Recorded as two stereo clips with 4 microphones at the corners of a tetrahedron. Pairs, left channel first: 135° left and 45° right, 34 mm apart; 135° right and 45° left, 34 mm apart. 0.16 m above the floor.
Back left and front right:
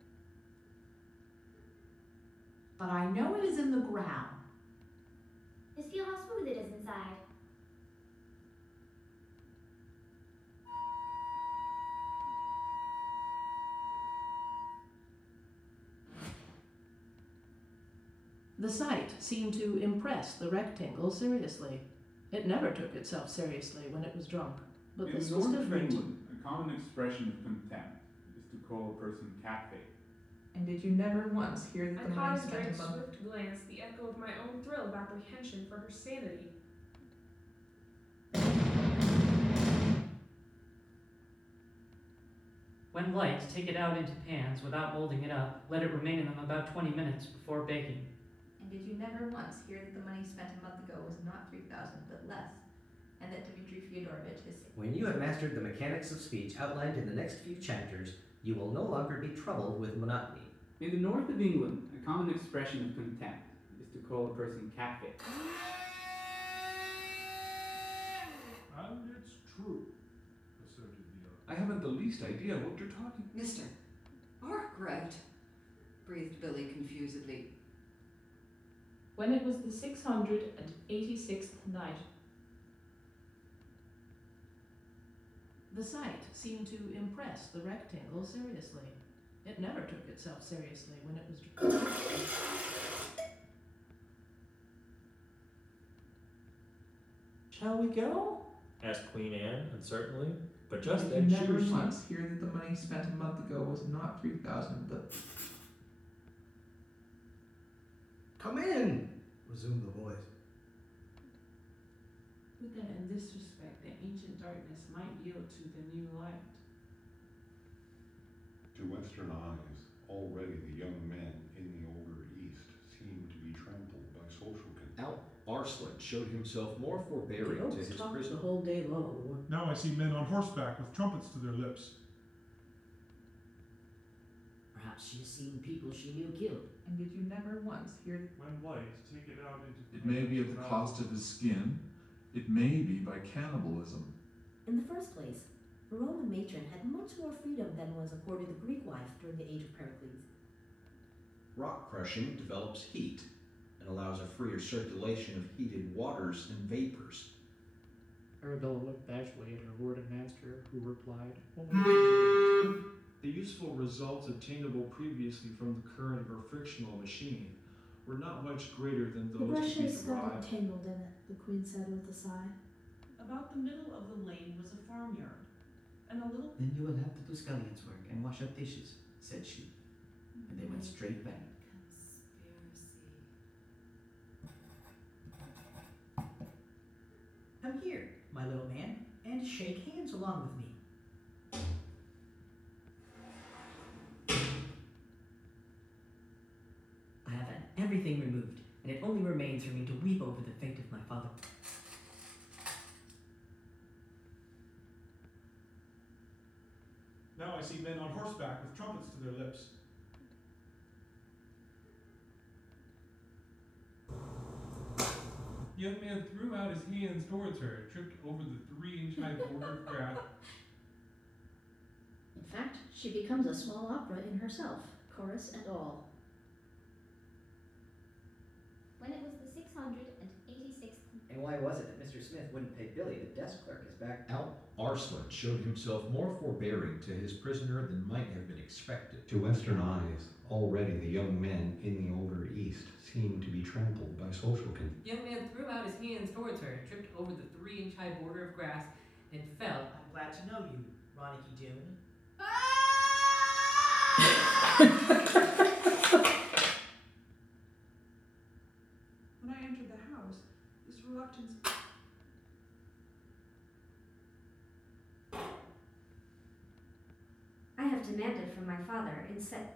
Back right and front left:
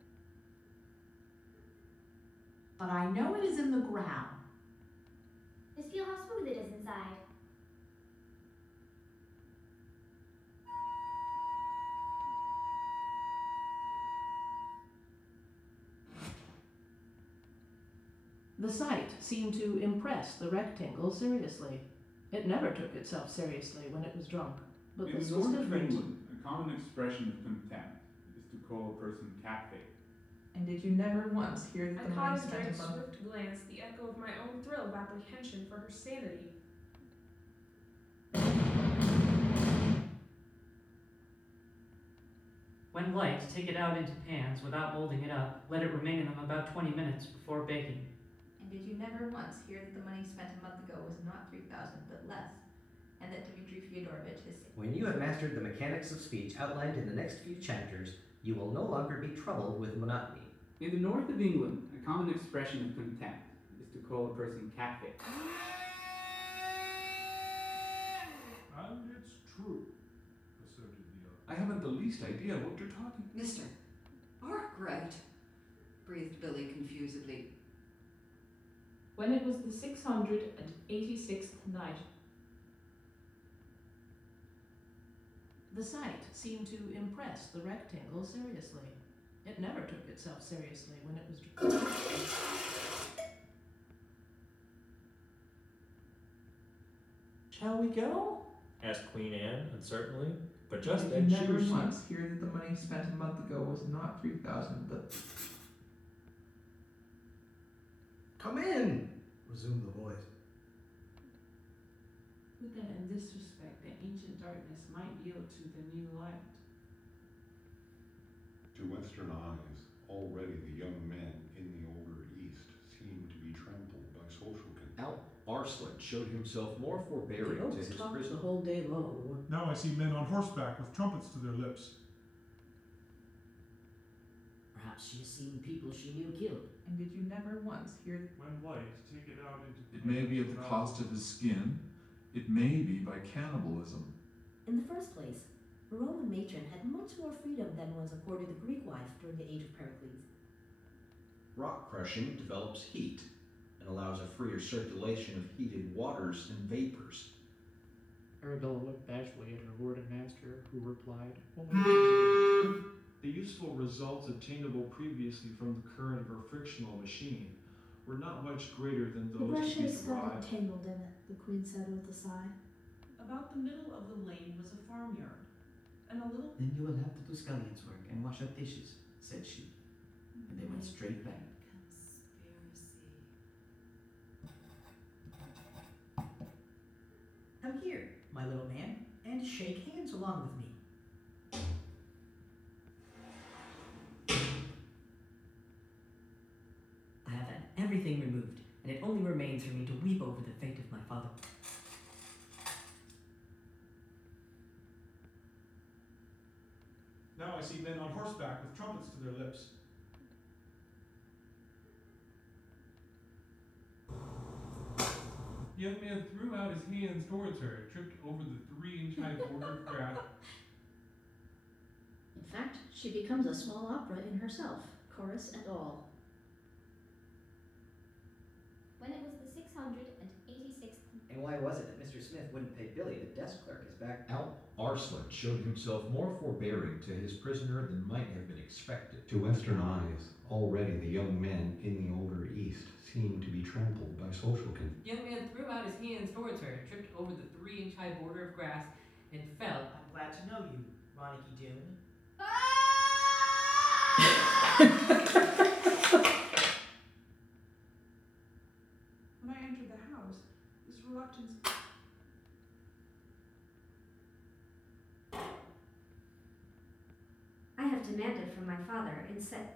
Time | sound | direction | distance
2.8 | a woman speaking | 15° left | 1.1 m
5.8 | a woman speaking | 15° left | 1.2 m
10.7 | a flute | 140° left | 1.3 m
16.1 | a whoosh | 150° left | 0.8 m
18.6 | a woman speaking | 120° right | 1.2 m
25.1 | a man speaking | 110° left | 2.0 m
30.5 | a woman speaking | 55° left | 1.1 m
32.0 | a woman speaking | 130° left | 1.3 m
38.3 | an explosion | 140° right | 0.8 m
42.9 | a man speaking | 170° left | 1.7 m
48.6 | a woman speaking | 80° left | 1.9 m
54.8 | a man speaking | 45° left | 1.4 m
60.8 | a man speaking | 125° left | 1.6 m
65.2 | a blender | 155° right | 0.9 m
68.7 | a man speaking | 125° left | 1.3 m
71.5 | a man speaking | 60° right | 1.3 m
73.3 | a woman speaking | 90° left | 2.0 m
79.2 | a woman speaking | 175° right | 1.5 m
85.7 | a woman speaking | 135° left | 1.2 m
91.6 | a toilet flushing | 20° right | 0.6 m
93.2 | dishes clattering | 85° left | 1.3 m
97.5 | a man speaking | 110° left | 1.0 m
100.8 | a woman speaking | 140° right | 1.3 m
105.1 | writing | 145° left | 0.6 m
108.4 | a man speaking | 95° left | 1.2 m
112.6 | a woman speaking | 90° left | 1.5 m
118.8 | a man speaking | 135° left | 1.9 m
125.0 | a man speaking | 75° left | 1.7 m
127.4 | a woman speaking | 135° left | 1.6 m
129.5 | a man speaking | 20° right | 1.6 m
134.7 | a man speaking | 80° right | 1.3 m
136.8 | a woman speaking | 155° left | 1.1 m
138.4 | a man speaking | 65° left | 1.6 m
139.9 | a man speaking | 155° left | 1.2 m
144.7 | a woman speaking | 100° left | 1.7 m
151.6 | a man speaking | 80° left | 1.7 m
158.4 | a man speaking | 125° right | 1.2 m
161.7 | a phone buzzing | 170° left | 1.2 m
163.2 | a man speaking | 150° right | 1.2 m
169.4 | a woman speaking | 130° right | 1.7 m
173.2 | a woman speaking | 170° left | 1.7 m
176.6 | a man speaking | 160° right | 1.5 m
180.3 | whispering | 145° left | 1.9 m
184.4 | writing | 20° right | 0.9 m
187.6 | a man speaking | 15° right | 1.1 m
191.5 | a rattle | 125° left | 1.2 m
197.2 | a man speaking | 130° left | 1.1 m
201.4 | cutlery clinking | 90° right | 0.8 m
207.4 | a man speaking | 145° left | 1.8 m
214.1 | a splash | 135° right | 1.5 m
215.8 | a man speaking | 160° right | 1.7 m
219.2 | a giggle | 125° left | 1.5 m
222.3 | a woman speaking | 115° left | 1.9 m
229.0 | a woman speaking | 135° left | 1.0 m
231.3 | a man speaking | 130° left | 1.9 m
234.3 | a man speaking | 150° right | 1.9 m
239.3 | a man speaking | 170° right | 1.8 m
245.0 | a man speaking | 40° left | 1.2 m
249.9 | a man speaking | 170° right | 1.9 m
252.4 | a shout | 130° right | 1.2 m
254.2 | a giggle | 105° left | 0.8 m
259.4 | a woman speaking | 20° left | 1.1 m
261.6 | a rattle | straight ahead | 0.5 m
265.3 | knocking | 45° right | 0.7 m
267.8 | a woman speaking | 85° left | 1.9 m